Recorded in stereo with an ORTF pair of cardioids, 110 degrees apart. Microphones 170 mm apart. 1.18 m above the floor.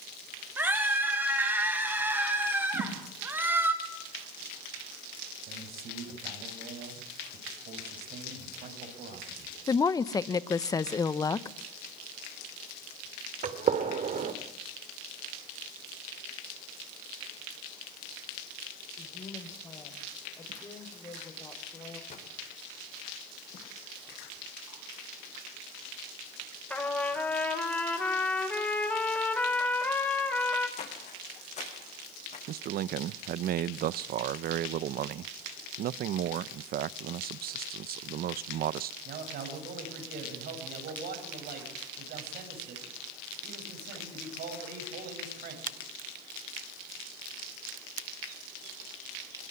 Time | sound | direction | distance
0.6 | a scream | 15° right | 2.5 m
2.7 | a thud | 55° right | 8 m
5.5 | a man speaking | 65° right | 6 m
9.7 | a woman speaking | 20° left | 1.0 m
13.4 | a gunshot | 50° right | 3 m
19.0 | a woman speaking | 20° left | 4.5 m
22.1 | a gunshot | 50° left | 5.5 m
26.7 | a trumpet | 10° left | 5.5 m
30.8 | footsteps | 40° left | 5.5 m
32.5 | a man speaking | 60° right | 0.7 m
39.0 | a man speaking | 70° right | 8.5 m
45.7 | a crack | 60° right | 0.8 m